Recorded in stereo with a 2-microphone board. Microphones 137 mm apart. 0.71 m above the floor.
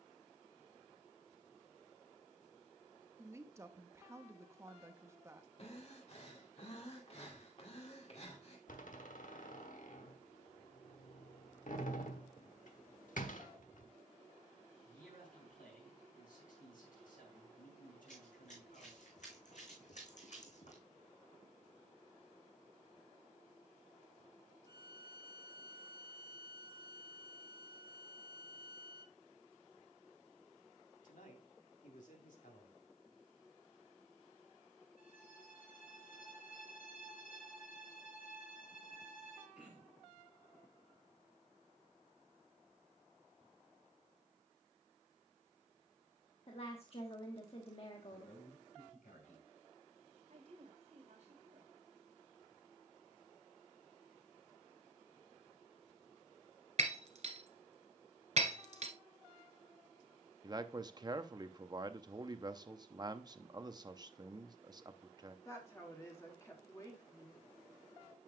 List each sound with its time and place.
3.2 s a woman speaking: 20° right (ahead or behind), 0.7 m
5.6 s breathing: 50° left (ahead or behind), 1.8 m
8.7 s a door slam: 75° left (ahead or behind), 1.1 m
14.8 s a man speaking: 85° left, 6.5 m
18.1 s running footsteps: 65° left (ahead or behind), 4 m; by 20.8 s 60° left (ahead or behind), 2.5 m
24.7 s a violin: 35° right (ahead or behind), 0.5 m
31.0 s a man speaking: 65° left (ahead or behind), 2 m
35.0 s a violin: 90° left, 3.5 m
39.5 s throat clearing: 10° right (ahead or behind), 4.5 m
46.5 s a woman speaking: 45° left (ahead or behind), 1.1 m
48.1 s a man speaking: 80° left, 5 m
50.3 s a woman speaking: 55° right (ahead or behind), 3 m
56.8 s breaking glass: 55° right (ahead or behind), 1.1 m
60.4 s a man speaking: 30° right (ahead or behind), 0.6 m
65.5 s a woman speaking: 25° left (ahead or behind), 1.6 m